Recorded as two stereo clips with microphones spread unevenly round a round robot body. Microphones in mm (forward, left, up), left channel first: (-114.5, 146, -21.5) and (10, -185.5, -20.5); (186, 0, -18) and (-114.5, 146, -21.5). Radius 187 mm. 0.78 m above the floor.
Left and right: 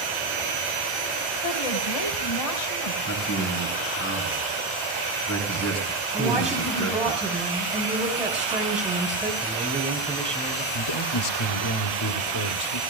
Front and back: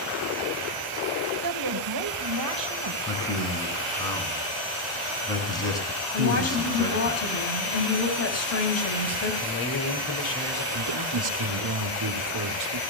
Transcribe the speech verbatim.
Washington brought to them, and we looked at strangely and spoke. The air conditioners and darkness came down through the forest.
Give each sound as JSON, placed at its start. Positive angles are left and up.
{"t": 1.4, "sound": "a woman speaking", "azimuth_deg": 125, "distance_m": 4.5}
{"t": 3.1, "sound": "a man speaking", "azimuth_deg": 55, "distance_m": 6.0}
{"t": 6.1, "sound": "a woman speaking", "azimuth_deg": 20, "distance_m": 6.0}
{"t": 9.4, "sound": "a man speaking", "azimuth_deg": 25, "distance_m": 3.0}
{"t": 10.7, "sound": "a man speaking", "azimuth_deg": 125, "distance_m": 2.0}